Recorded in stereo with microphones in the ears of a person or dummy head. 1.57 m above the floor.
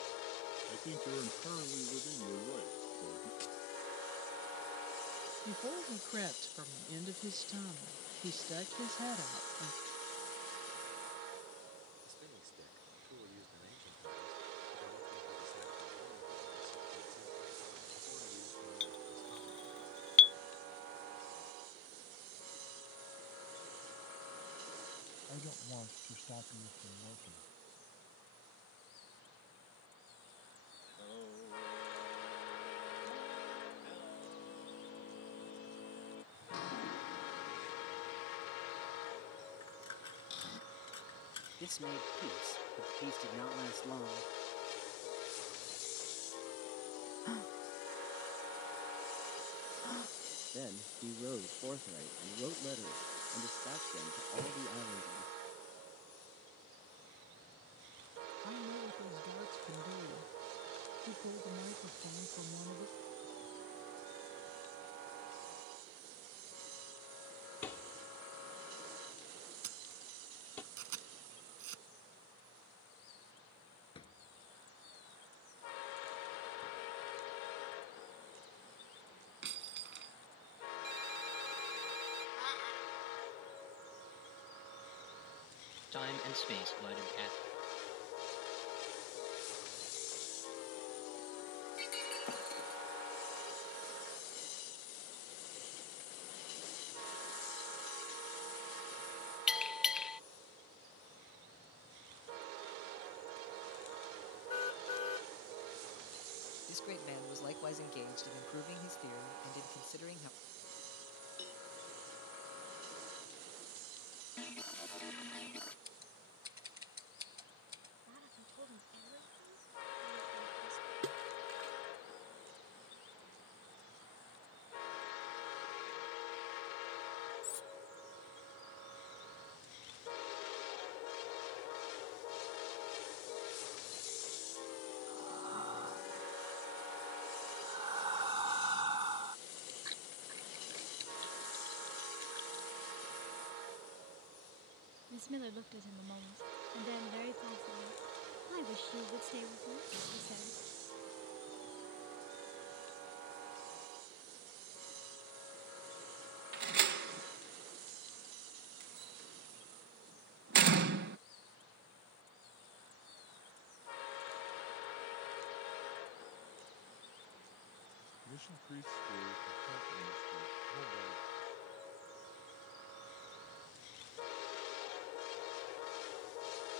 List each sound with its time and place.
0.7 s a man speaking: 35° left (ahead or behind); by 3.3 s 30° left (ahead or behind)
3.4 s tapping: 45° left (ahead or behind)
5.5 s a woman speaking: 20° right (ahead or behind)
12.1 s a man speaking: 60° right (ahead or behind)
18.8 s a clink: 5° left (ahead or behind)
25.3 s a man speaking: 40° left (ahead or behind)
30.9 s singing: 50° left (ahead or behind)
36.3 s dripping: 60° left (ahead or behind)
39.6 s a dropped coin: 25° left (ahead or behind)
41.6 s a man speaking: 20° left (ahead or behind)
47.2 s a gasp: 20° left (ahead or behind)
50.5 s a man speaking: 5° right (ahead or behind)
54.4 s a thud: 45° right (ahead or behind)
58.4 s a woman speaking: 75° right (ahead or behind)
67.6 s a thud: 10° left (ahead or behind)
69.6 s a camera shutter: 70° right (ahead or behind)
74.0 s a thud: 25° left (ahead or behind)
79.4 s breaking glass: 60° right (ahead or behind)
80.8 s a ringtone: 50° right (ahead or behind)
82.4 s a cat meowing: 60° left (ahead or behind)
85.9 s a man speaking: 5° left (ahead or behind)
91.8 s breaking glass: 45° left (ahead or behind)
99.5 s a bell: 5° right (ahead or behind)
104.5 s a car horn: 35° left (ahead or behind)
106.7 s a man speaking: 85° left
111.4 s a cowbell: 5° right (ahead or behind)
114.4 s an alarm: 10° left (ahead or behind)
115.8 s scissors: 15° right (ahead or behind)
118.1 s a woman speaking: 65° right (ahead or behind)
121.0 s a splash: 65° right (ahead or behind)
127.4 s cutlery clinking: 60° left (ahead or behind)
135.1 s breathing: 25° right (ahead or behind)
139.5 s chewing: 20° right (ahead or behind)
145.1 s a woman speaking: 55° right (ahead or behind)
149.9 s an explosion: 70° right (ahead or behind)
156.5 s a door slam: 50° right (ahead or behind)
168.2 s a man speaking: 50° left (ahead or behind)